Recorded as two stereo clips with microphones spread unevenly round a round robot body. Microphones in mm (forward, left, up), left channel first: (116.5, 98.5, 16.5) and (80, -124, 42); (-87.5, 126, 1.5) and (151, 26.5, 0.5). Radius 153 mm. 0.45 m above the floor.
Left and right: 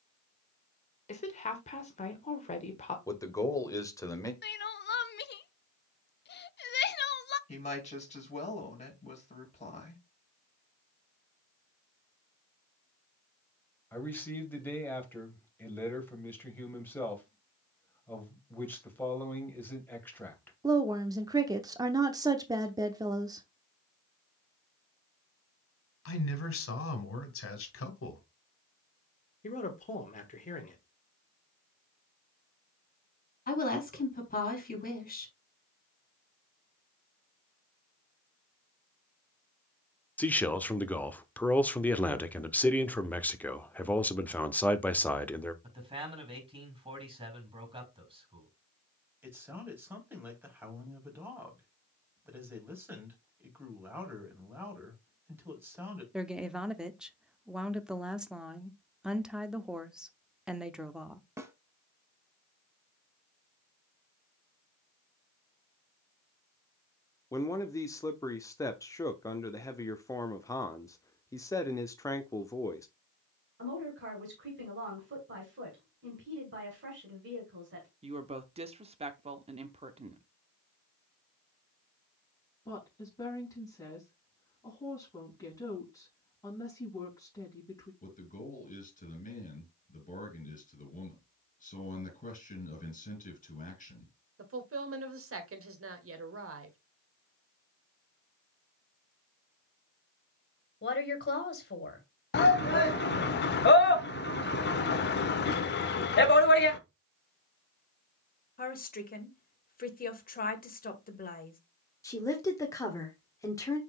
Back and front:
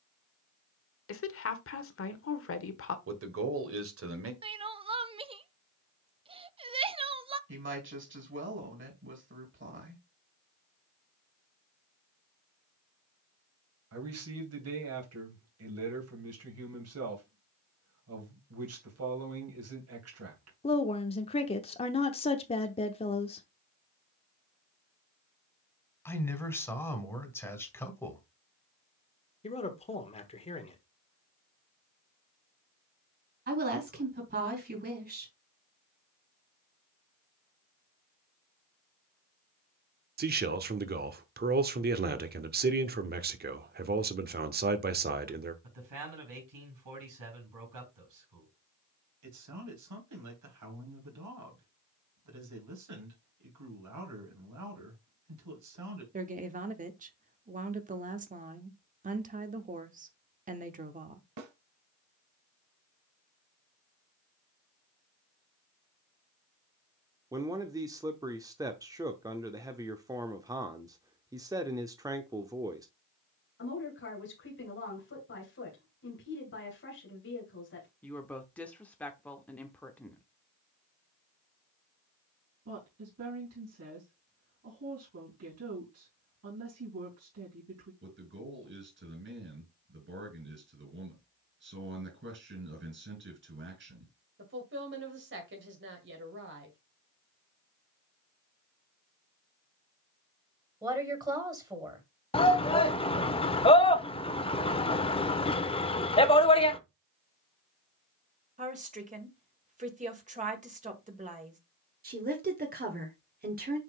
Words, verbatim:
Is it half past nine already, Pop? What the goal is to the main. They don't love me. They don't love. He might just as well own it, was the reply. I received the day after a letter from Mister Hume himself, of which the following is an extract. Glowworms and crickets are not such bad bedfellows. I never saw a more attached couple. He wrote a poem after hearing it. I will ask him, Papa, if you wish. Seashells from the Gulf, pearls from the Atlantic, and obsidian from Mexico have also been found side by side in their... But the famine of eighteen forty-seven broke up those schools. It sounded something like the howling of a dog. But as they listened, it grew louder and louder until it sounded... Sergei Ivanovich wound up the last line, untied the horse, and they drove off. When one of these slippery steps shook under the heavier form of Hans, he said in his tranquil voice, "A motor car was creeping along foot by foot, impeded by a freshet of vehicles that..." "You are both disrespectful and impertinent." "But, as Barrington says, a horse won't get oats unless he works steady between..." What the goal is to the man, the bargain is to the woman. So on the question of incentive to action... The fulfillment of the second has not yet arrived. What are your claws for? Horror-stricken, Frithiof tried to stop the blaze. She lifted the cover and turned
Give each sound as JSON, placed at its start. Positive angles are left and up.
{"t": 1.1, "sound": "a woman speaking", "azimuth_deg": 135, "distance_m": 1.2}
{"t": 3.1, "sound": "a man speaking", "azimuth_deg": 10, "distance_m": 1.8}
{"t": 4.4, "sound": "crying", "azimuth_deg": 45, "distance_m": 0.5}
{"t": 7.5, "sound": "a woman speaking", "azimuth_deg": 20, "distance_m": 4.0}
{"t": 13.9, "sound": "a man speaking", "azimuth_deg": 0, "distance_m": 2.5}
{"t": 20.6, "sound": "a woman speaking", "azimuth_deg": -170, "distance_m": 0.9}
{"t": 26.1, "sound": "a man speaking", "azimuth_deg": 75, "distance_m": 2.0}
{"t": 29.4, "sound": "a man speaking", "azimuth_deg": 105, "distance_m": 1.5}
{"t": 33.5, "sound": "a woman speaking", "azimuth_deg": 30, "distance_m": 3.5}
{"t": 40.2, "sound": "a man speaking", "azimuth_deg": 10, "distance_m": 1.0}
{"t": 45.6, "sound": "a man speaking", "azimuth_deg": -30, "distance_m": 5.0}
{"t": 49.2, "sound": "a man speaking", "azimuth_deg": -15, "distance_m": 3.5}
{"t": 56.1, "sound": "a woman speaking", "azimuth_deg": -5, "distance_m": 1.0}
{"t": 61.4, "sound": "a snare drum", "azimuth_deg": -20, "distance_m": 1.4}
{"t": 67.3, "sound": "a man speaking", "azimuth_deg": 40, "distance_m": 0.8}
{"t": 73.6, "sound": "a woman speaking", "azimuth_deg": -150, "distance_m": 2.5}
{"t": 78.0, "sound": "a woman speaking", "azimuth_deg": -130, "distance_m": 0.8}
{"t": 82.7, "sound": "a woman speaking", "azimuth_deg": 5, "distance_m": 4.0}
{"t": 88.0, "sound": "a man speaking", "azimuth_deg": 25, "distance_m": 4.5}
{"t": 94.4, "sound": "a woman speaking", "azimuth_deg": -75, "distance_m": 1.8}
{"t": 100.8, "sound": "a woman speaking", "azimuth_deg": 50, "distance_m": 2.5}
{"t": 102.3, "sound": "a shout", "azimuth_deg": 90, "distance_m": 1.0}
{"t": 108.6, "sound": "a woman speaking", "azimuth_deg": 40, "distance_m": 1.8}
{"t": 112.0, "sound": "a woman speaking", "azimuth_deg": 15, "distance_m": 1.6}